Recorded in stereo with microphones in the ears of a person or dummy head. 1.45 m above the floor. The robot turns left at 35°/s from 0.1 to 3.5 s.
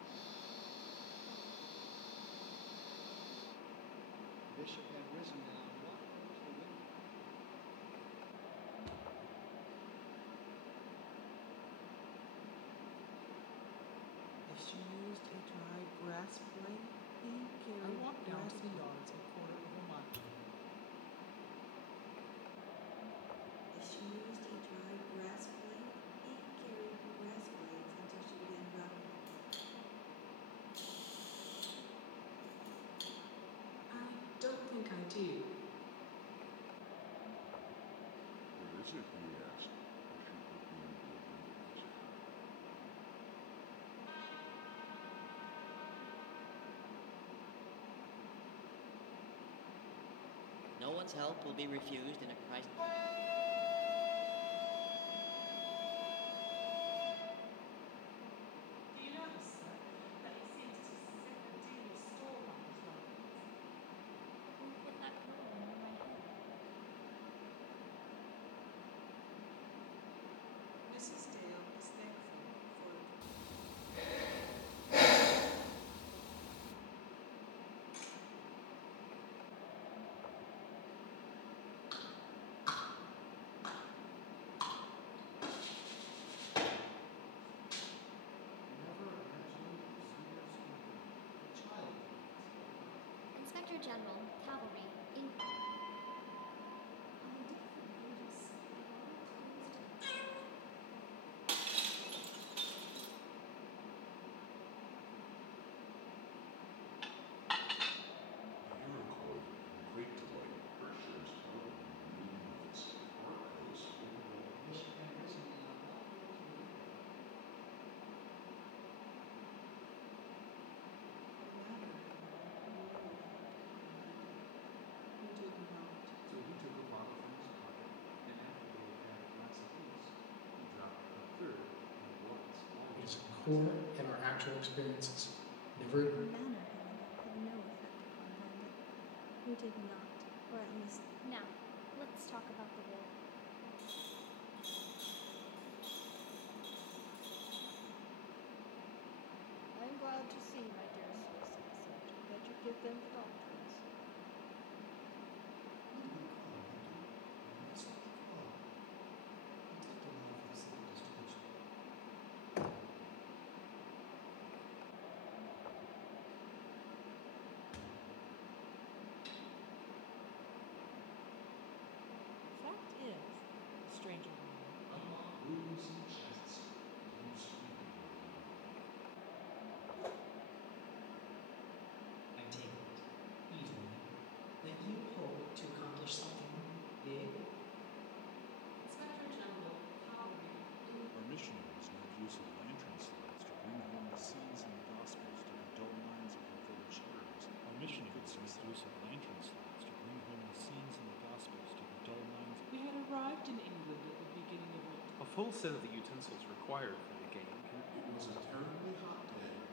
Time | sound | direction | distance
4.5 | a man speaking | 40° right (ahead or behind) | 1.5 m
8.8 | a cupboard door | 75° right (ahead or behind) | 1.2 m
14.5 | a woman speaking | 25° left (ahead or behind) | 0.9 m
17.8 | a woman speaking | 65° left (ahead or behind) | 1.2 m
20.1 | a pop | 15° right (ahead or behind) | 0.6 m
23.7 | a woman speaking | 45° left (ahead or behind) | 1.6 m
29.3 | a camera shutter | 20° left (ahead or behind) | 5.5 m
33.9 | a woman speaking | 85° left | 4 m
38.6 | a man speaking | 15° right (ahead or behind) | 0.9 m
44.0 | a trumpet | 30° left (ahead or behind) | 1.6 m
50.8 | a man speaking | 45° right (ahead or behind) | 0.8 m
52.8 | a flute | 20° left (ahead or behind) | 6.5 m
58.9 | a woman speaking | 15° left (ahead or behind) | 4.5 m
64.6 | a woman speaking | 60° right (ahead or behind) | 1.0 m
70.9 | a woman speaking | 85° right | 2.5 m
73.2 | breathing | 50° left (ahead or behind) | 1.2 m
77.9 | a camera shutter | 50° left (ahead or behind) | 4 m
81.9 | a clap | 25° left (ahead or behind) | 4 m
88.7 | a man speaking | 85° left | 4 m
93.4 | a woman speaking | 70° right (ahead or behind) | 0.9 m
95.4 | a piano | 30° right (ahead or behind) | 2 m
97.2 | a woman speaking | 80° right | 2.5 m
100.0 | a cat meowing | 60° left (ahead or behind) | 3 m
101.5 | breaking glass | 35° right (ahead or behind) | 1.3 m
107.0 | dishes clattering | centre (ahead or behind) | 0.6 m
108.7 | a man speaking | 45° right (ahead or behind) | 2.5 m
110.8 | a man speaking | 60° right (ahead or behind) | 2.5 m
114.5 | a man speaking | 45° right (ahead or behind) | 8 m
121.4 | a woman speaking | 45° right (ahead or behind) | 2.5 m
126.3 | a man speaking | 65° right (ahead or behind) | 1.3 m
133.0 | a man speaking | 60° left (ahead or behind) | 3.5 m
136.2 | a woman speaking | 55° left (ahead or behind) | 0.8 m
141.2 | a woman speaking | 10° left (ahead or behind) | 0.8 m
143.8 | a clink | 20° left (ahead or behind) | 7.5 m
149.8 | a woman speaking | 45° left (ahead or behind) | 0.8 m
155.9 | a man speaking | 85° right | 4 m
162.6 | knocking | 55° left (ahead or behind) | 0.7 m
167.7 | a thud | 65° left (ahead or behind) | 3 m
169.2 | a snare drum | 70° left (ahead or behind) | 4 m
172.5 | a woman speaking | 35° right (ahead or behind) | 0.6 m
174.9 | a man speaking | 50° right (ahead or behind) | 4.5 m
180.0 | a whoosh | 15° left (ahead or behind) | 0.8 m
182.4 | a man speaking | 45° left (ahead or behind) | 6.5 m
188.8 | a woman speaking | 80° right | 4.5 m
191.1 | a man speaking | 65° left (ahead or behind) | 0.8 m
197.7 | a man speaking | 40° right (ahead or behind) | 0.5 m
202.7 | a woman speaking | 40° right (ahead or behind) | 0.7 m
205.2 | a man speaking | 15° left (ahead or behind) | 0.6 m
207.9 | a woman speaking | 85° right | 1.5 m